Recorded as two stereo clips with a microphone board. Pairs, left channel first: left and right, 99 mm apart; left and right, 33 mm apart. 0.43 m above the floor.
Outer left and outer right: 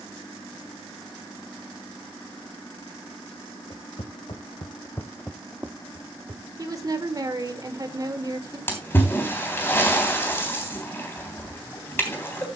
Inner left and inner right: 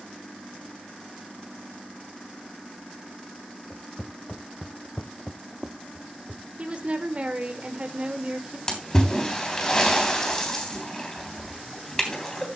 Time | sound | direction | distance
3.7 | footsteps | 70° left (ahead or behind) | 1.7 m
6.6 | a woman speaking | 40° right (ahead or behind) | 1.4 m
8.7 | a splash | 20° left (ahead or behind) | 3 m